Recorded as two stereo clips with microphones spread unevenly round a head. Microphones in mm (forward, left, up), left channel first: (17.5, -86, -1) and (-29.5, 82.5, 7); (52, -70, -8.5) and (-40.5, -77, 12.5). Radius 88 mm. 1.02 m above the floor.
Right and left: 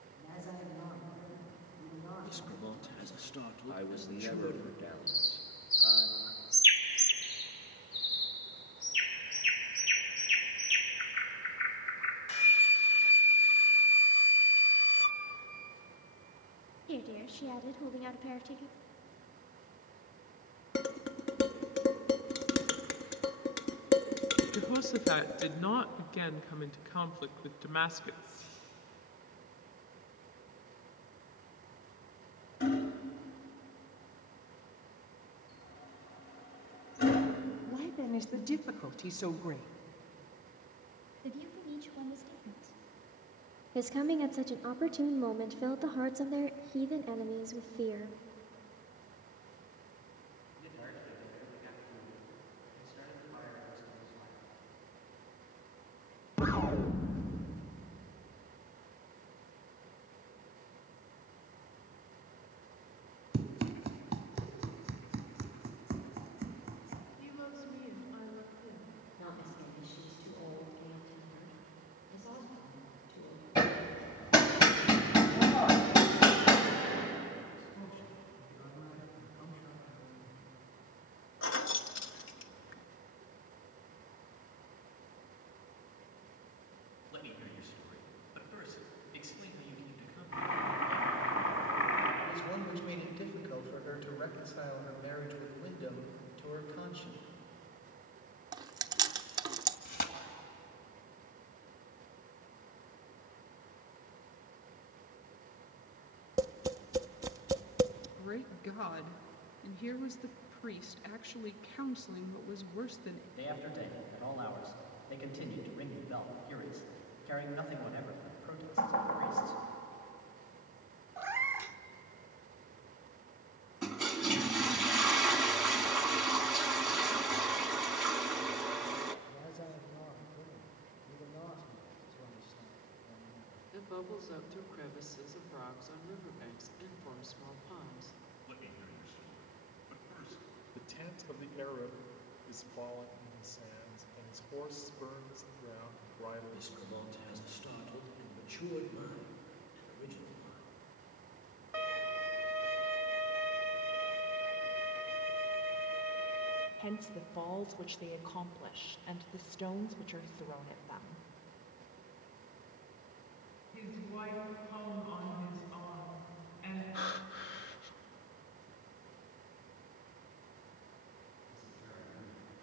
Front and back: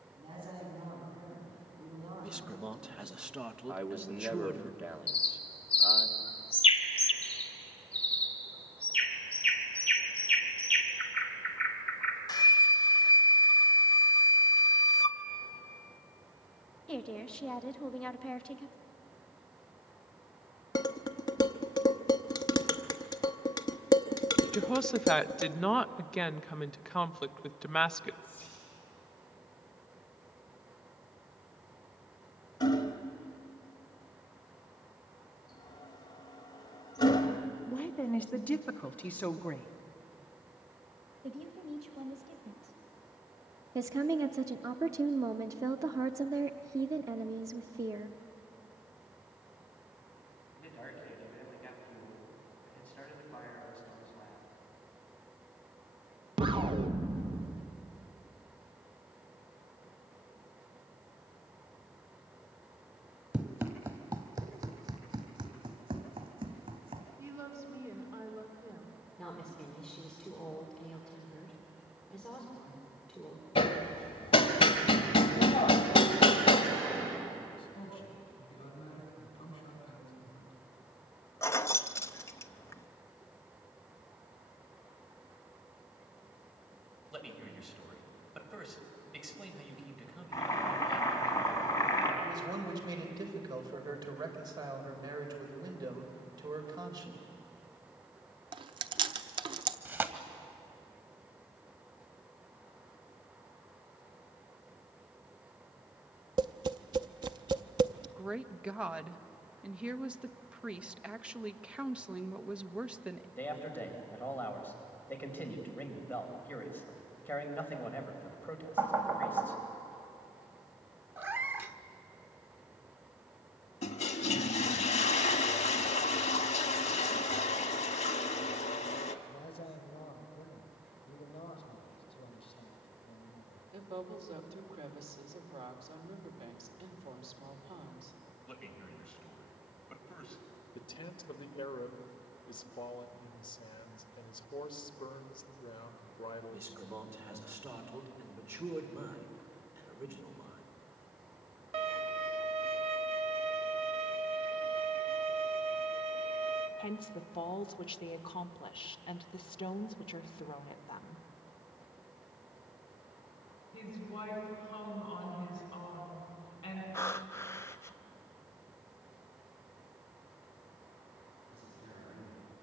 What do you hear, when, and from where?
0.1 s a man speaking: 150° right, 9 m
2.2 s a man speaking: 90° right, 1.3 m
3.7 s a man speaking: 105° right, 2 m
5.1 s a bird: 5° right, 1.4 m
7.2 s a bird: 75° right, 3 m
12.3 s a flute: 25° right, 0.7 m
16.9 s a woman speaking: 70° right, 1.8 m
20.8 s dishes clattering: 45° right, 0.9 m
24.5 s a woman speaking: 80° right, 0.7 m
28.2 s whispering: 70° right, 3 m
32.6 s hammering: 40° right, 1.4 m
37.7 s a woman speaking: 30° right, 0.8 m
41.2 s a woman speaking: 135° left, 1.0 m
43.8 s a woman speaking: 145° left, 0.7 m
50.5 s a man speaking: 70° right, 9 m
56.4 s an explosion: 150° right, 1.2 m
63.3 s running footsteps: 135° left, 1.2 m; by 67.0 s 160° left, 3 m
67.2 s a woman speaking: 120° right, 3 m
69.2 s a woman speaking: 80° right, 3.5 m
73.5 s hammering: 5° right, 1.6 m
77.5 s a man speaking: 30° right, 8 m
81.4 s keys jangling: 55° right, 1.0 m
87.1 s a man speaking: 90° right, 5.5 m
90.3 s boiling: 50° right, 5 m
92.2 s a man speaking: 135° right, 5 m
98.5 s chewing: 165° left, 0.8 m
99.8 s tearing paper: 115° right, 2 m
106.4 s tapping: 175° left, 0.5 m
108.2 s a woman speaking: 95° right, 1.2 m
113.4 s a man speaking: 65° right, 4.5 m
118.8 s knocking: 120° right, 5 m
121.2 s a cat meowing: 170° left, 0.7 m
123.8 s a toilet flushing: 20° left, 1.0 m
129.2 s a man speaking: 10° right, 5.5 m
133.7 s a woman speaking: 160° right, 2.5 m
138.5 s a man speaking: 75° right, 5 m
140.8 s a man speaking: 15° right, 1.6 m
146.5 s a man speaking: 115° right, 2.5 m
151.7 s a violin: 175° right, 1.5 m
156.8 s a woman speaking: 15° right, 1.1 m
163.7 s a woman speaking: 35° right, 9 m
166.9 s breathing: 50° right, 0.7 m
171.5 s a man speaking: 170° right, 8 m